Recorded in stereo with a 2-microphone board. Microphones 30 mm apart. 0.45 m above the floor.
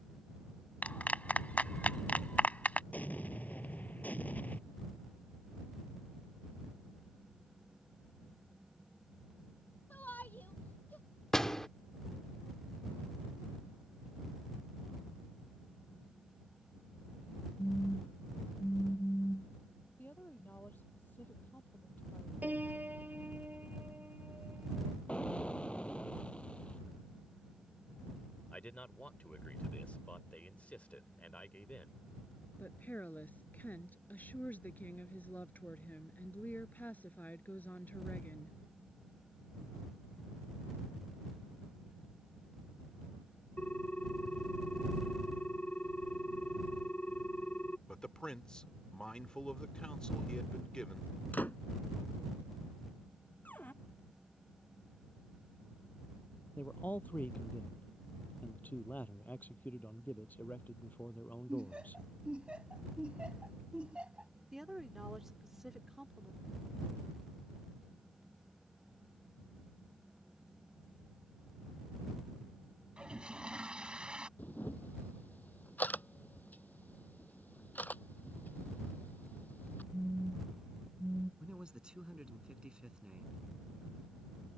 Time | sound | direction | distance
0.8 | a clap | 60° left (ahead or behind) | ?
2.9 | an explosion | 65° left (ahead or behind) | ?
9.9 | a shout | 75° left (ahead or behind) | ?
11.3 | a door slam | 15° left (ahead or behind) | ?
17.6 | a phone buzzing | 80° left | ?
20.0 | a woman speaking | 85° left | ?
22.4 | a piano | 85° right | ?
25.1 | an explosion | 40° left (ahead or behind) | ?
28.5 | a man speaking | 55° left (ahead or behind) | ?
32.6 | a woman speaking | 70° left (ahead or behind) | ?
43.6 | a ringtone | 60° left (ahead or behind) | ?
47.9 | a man speaking | 30° left (ahead or behind) | ?
51.3 | a door slam | 75° left (ahead or behind) | ?
53.5 | a cupboard door | 85° left | ?
56.6 | a man speaking | 70° left (ahead or behind) | ?
61.5 | laughter | 35° right (ahead or behind) | ?
64.5 | a woman speaking | 10° right (ahead or behind) | ?
73.0 | a toilet flushing | 30° right (ahead or behind) | ?
74.4 | a camera shutter | 75° left (ahead or behind) | ?
79.9 | a phone buzzing | 45° right (ahead or behind) | ?
81.4 | a man speaking | 30° right (ahead or behind) | ?